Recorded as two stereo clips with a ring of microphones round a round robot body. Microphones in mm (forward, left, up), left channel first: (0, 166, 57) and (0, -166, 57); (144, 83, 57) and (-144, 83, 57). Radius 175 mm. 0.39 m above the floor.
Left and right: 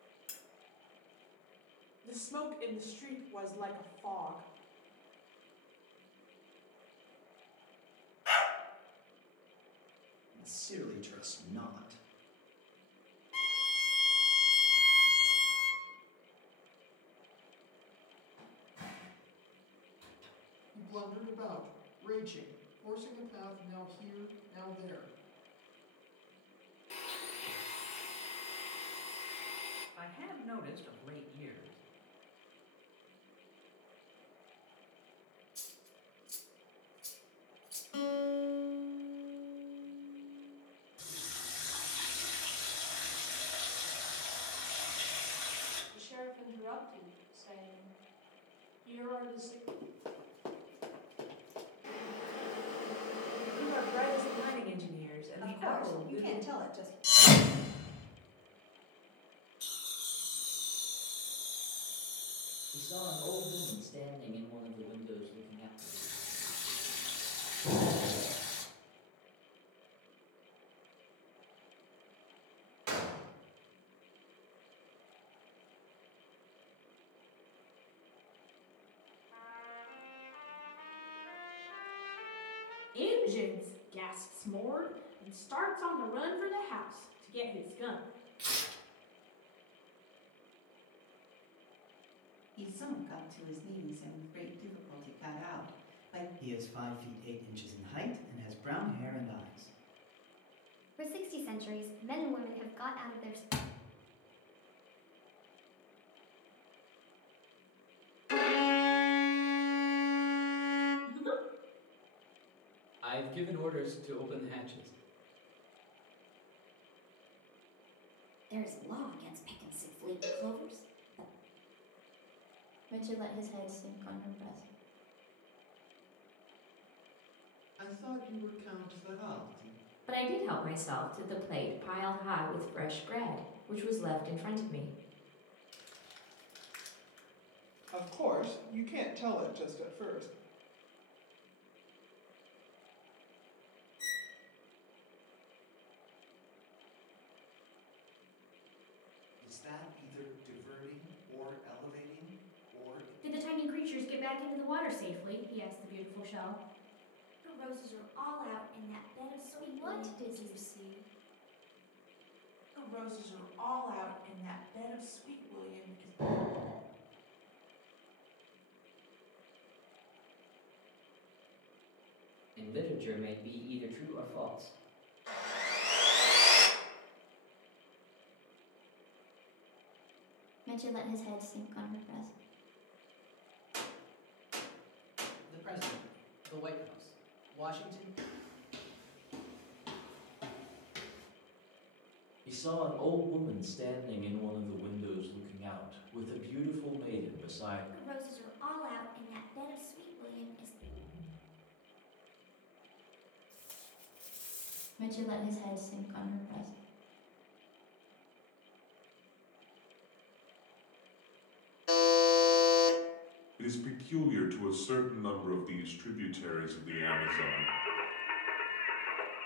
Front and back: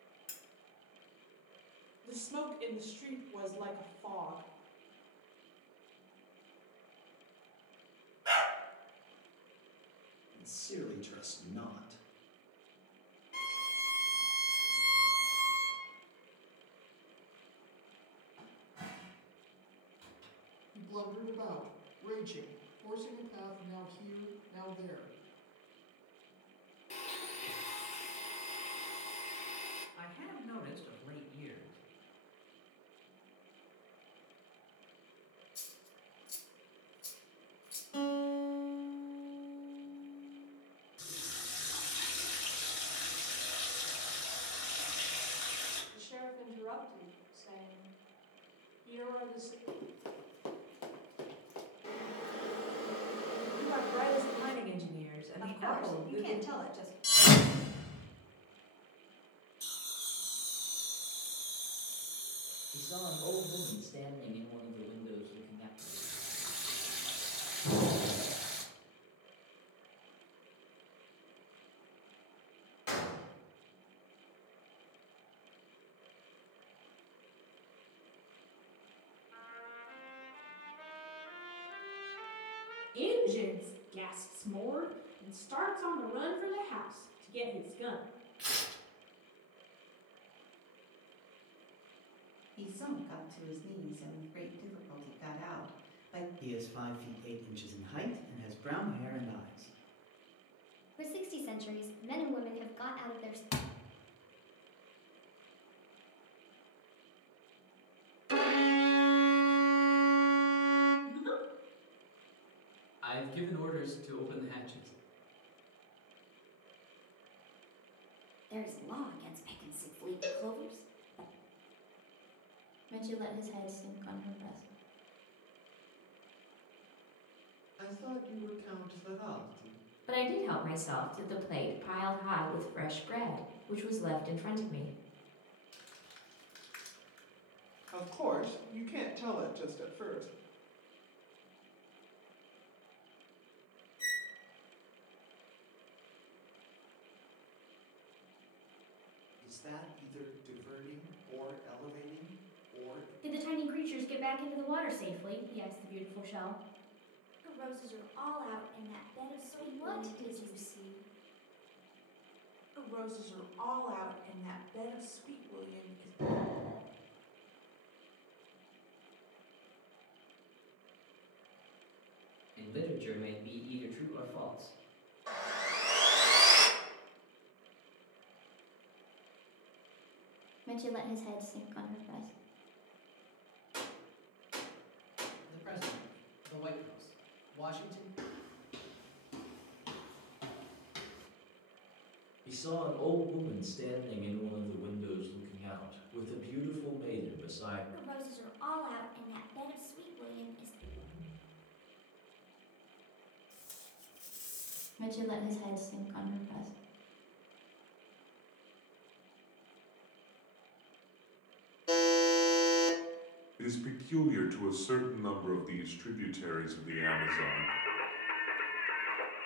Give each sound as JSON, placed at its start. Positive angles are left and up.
{"t": 0.3, "sound": "cutlery clinking", "azimuth_deg": 20, "distance_m": 1.4}
{"t": 2.0, "sound": "a woman speaking", "azimuth_deg": 160, "distance_m": 0.8}
{"t": 8.2, "sound": "a dog barking", "azimuth_deg": 105, "distance_m": 1.0}
{"t": 10.3, "sound": "a man speaking", "azimuth_deg": -50, "distance_m": 0.9}
{"t": 13.3, "sound": "a violin", "azimuth_deg": 55, "distance_m": 1.0}
{"t": 18.4, "sound": "a cupboard door", "azimuth_deg": -115, "distance_m": 1.4}
{"t": 20.7, "sound": "a woman speaking", "azimuth_deg": 110, "distance_m": 1.7}
{"t": 26.9, "sound": "a blender", "azimuth_deg": 40, "distance_m": 0.5}
{"t": 30.0, "sound": "a man speaking", "azimuth_deg": -5, "distance_m": 1.0}
{"t": 35.5, "sound": "a dropped coin", "azimuth_deg": 0, "distance_m": 1.2}
{"t": 37.9, "sound": "a guitar", "azimuth_deg": 65, "distance_m": 1.2}
{"t": 41.0, "sound": "a running tap", "azimuth_deg": 40, "distance_m": 1.7}
{"t": 45.9, "sound": "a woman speaking", "azimuth_deg": -125, "distance_m": 1.4}
{"t": 49.7, "sound": "running footsteps", "azimuth_deg": -45, "distance_m": 0.5}
{"t": 51.8, "sound": "boiling", "azimuth_deg": 45, "distance_m": 1.0}
{"t": 53.5, "sound": "a woman speaking", "azimuth_deg": 135, "distance_m": 1.0}
{"t": 55.4, "sound": "a woman speaking", "azimuth_deg": -20, "distance_m": 1.4}
{"t": 57.0, "sound": "a thud", "azimuth_deg": 45, "distance_m": 0.8}
{"t": 59.6, "sound": "laughter", "azimuth_deg": 75, "distance_m": 1.8}
{"t": 62.7, "sound": "a man speaking", "azimuth_deg": 40, "distance_m": 1.3}
{"t": 65.8, "sound": "a running tap", "azimuth_deg": 90, "distance_m": 1.3}
{"t": 67.6, "sound": "an explosion", "azimuth_deg": -20, "distance_m": 1.8}
{"t": 72.9, "sound": "a gunshot", "azimuth_deg": -50, "distance_m": 0.7}
{"t": 79.3, "sound": "a trumpet", "azimuth_deg": 90, "distance_m": 1.7}
{"t": 82.9, "sound": "a woman speaking", "azimuth_deg": 170, "distance_m": 1.3}
{"t": 88.4, "sound": "tearing paper", "azimuth_deg": -95, "distance_m": 1.2}
{"t": 92.6, "sound": "a woman speaking", "azimuth_deg": 55, "distance_m": 1.8}
{"t": 96.4, "sound": "a man speaking", "azimuth_deg": -135, "distance_m": 1.3}
{"t": 101.0, "sound": "a woman speaking", "azimuth_deg": 15, "distance_m": 0.8}
{"t": 103.5, "sound": "a thud", "azimuth_deg": 35, "distance_m": 0.8}
{"t": 108.3, "sound": "a violin", "azimuth_deg": 110, "distance_m": 1.2}
{"t": 111.1, "sound": "a giggle", "azimuth_deg": -25, "distance_m": 1.9}
{"t": 113.0, "sound": "a man speaking", "azimuth_deg": -20, "distance_m": 1.7}
{"t": 118.5, "sound": "a woman speaking", "azimuth_deg": -75, "distance_m": 0.9}
{"t": 120.2, "sound": "a cowbell", "azimuth_deg": 85, "distance_m": 1.2}
{"t": 122.9, "sound": "a woman speaking", "azimuth_deg": -165, "distance_m": 0.9}
{"t": 127.8, "sound": "a woman speaking", "azimuth_deg": -130, "distance_m": 1.5}
{"t": 130.1, "sound": "a woman speaking", "azimuth_deg": 10, "distance_m": 0.9}
{"t": 135.7, "sound": "crumpling", "azimuth_deg": 45, "distance_m": 1.9}
{"t": 137.9, "sound": "a woman speaking", "azimuth_deg": -110, "distance_m": 0.8}
{"t": 144.0, "sound": "a squeak", "azimuth_deg": 40, "distance_m": 1.3}
{"t": 149.4, "sound": "a woman speaking", "azimuth_deg": 130, "distance_m": 1.4}
{"t": 153.2, "sound": "a woman speaking", "azimuth_deg": 140, "distance_m": 1.3}
{"t": 157.4, "sound": "a woman speaking", "azimuth_deg": -135, "distance_m": 1.3}
{"t": 159.5, "sound": "a woman speaking", "azimuth_deg": 15, "distance_m": 1.2}
{"t": 162.8, "sound": "a woman speaking", "azimuth_deg": 70, "distance_m": 1.6}
{"t": 166.2, "sound": "an explosion", "azimuth_deg": -130, "distance_m": 0.8}
{"t": 172.6, "sound": "a man speaking", "azimuth_deg": -30, "distance_m": 1.4}
{"t": 175.3, "sound": "sawing", "azimuth_deg": 110, "distance_m": 1.2}
{"t": 180.7, "sound": "a woman speaking", "azimuth_deg": 80, "distance_m": 0.8}
{"t": 183.7, "sound": "a gunshot", "azimuth_deg": -110, "distance_m": 0.6}
{"t": 185.5, "sound": "a man speaking", "azimuth_deg": -20, "distance_m": 1.6}
{"t": 188.2, "sound": "footsteps", "azimuth_deg": -95, "distance_m": 0.7}
{"t": 192.4, "sound": "a man speaking", "azimuth_deg": -10, "distance_m": 1.6}
{"t": 197.9, "sound": "a woman speaking", "azimuth_deg": 55, "distance_m": 0.9}
{"t": 200.8, "sound": "a splash", "azimuth_deg": -15, "distance_m": 1.0}
{"t": 203.5, "sound": "tape being pulled", "azimuth_deg": 5, "distance_m": 0.9}
{"t": 205.0, "sound": "a woman speaking", "azimuth_deg": 40, "distance_m": 1.9}
{"t": 211.9, "sound": "a buzzer", "azimuth_deg": 75, "distance_m": 0.8}
{"t": 213.6, "sound": "a man speaking", "azimuth_deg": 60, "distance_m": 0.8}
{"t": 216.9, "sound": "singing", "azimuth_deg": 55, "distance_m": 0.5}